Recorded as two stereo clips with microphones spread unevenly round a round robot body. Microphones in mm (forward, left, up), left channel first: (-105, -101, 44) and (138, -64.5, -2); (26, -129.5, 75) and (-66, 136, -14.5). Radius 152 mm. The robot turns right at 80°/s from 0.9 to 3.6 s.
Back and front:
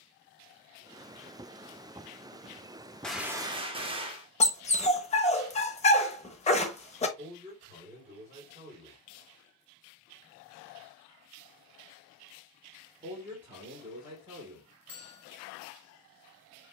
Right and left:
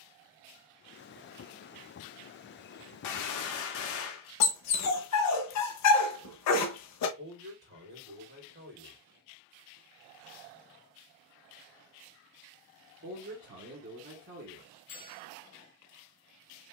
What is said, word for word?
Hold your tongue and do as I tell you. Hold your tongue and do as I tell you.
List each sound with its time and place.
3.0 s a gunshot: 70° right, 0.8 m; by 4.3 s 25° right, 0.8 m
4.4 s a dog barking: 105° right, 0.9 m
7.2 s a man speaking: 80° left, 2.5 m
13.0 s a man speaking: 85° left, 1.2 m
14.9 s a bell: 160° right, 1.1 m